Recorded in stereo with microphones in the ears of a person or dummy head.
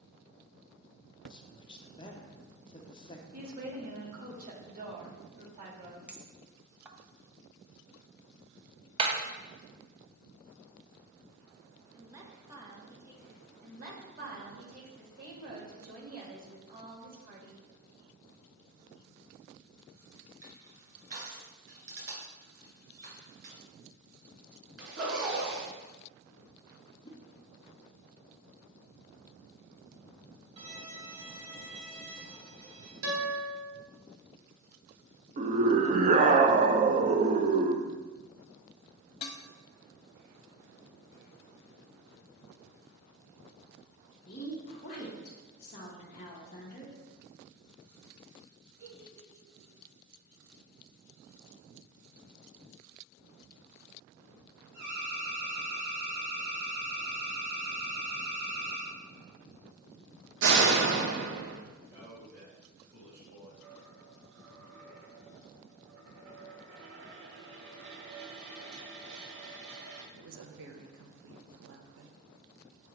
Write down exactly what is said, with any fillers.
That, said the second. He's waiting in a coach at the door, replied Rose. From left file, he takes, and left file, he takes the same road to join the others with all his party.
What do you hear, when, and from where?
1.3 s a woman speaking: 20° left (ahead or behind), 0.7 m
3.3 s a woman speaking: 45° right (ahead or behind), 1.7 m
6.1 s a clink: 10° right (ahead or behind), 0.6 m
9.0 s hammering: 30° right (ahead or behind), 1.5 m
11.9 s a woman speaking: 20° right (ahead or behind), 1.2 m
13.6 s a woman speaking: 45° right (ahead or behind), 2.0 m
20.4 s crushing: 40° right (ahead or behind), 2.5 m
24.8 s a zipper: 75° right (ahead or behind), 3 m
27.1 s a whoosh: 20° left (ahead or behind), 0.9 m
30.6 s a violin: 35° right (ahead or behind), 1.6 m
33.0 s a guitar: 75° right (ahead or behind), 1.9 m
35.4 s a scream: 35° right (ahead or behind), 0.6 m
39.2 s dishes clattering: 35° left (ahead or behind), 0.6 m
44.3 s a woman speaking: 30° left (ahead or behind), 1.0 m
48.8 s a giggle: 35° right (ahead or behind), 1.7 m
54.7 s an alarm: 55° right (ahead or behind), 1.9 m
60.4 s a door slam: 75° right (ahead or behind), 1.1 m
61.9 s a man speaking: 70° right (ahead or behind), 2.5 m
63.6 s a dropped coin: 55° right (ahead or behind), 1.2 m
70.1 s a woman speaking: 60° right (ahead or behind), 0.6 m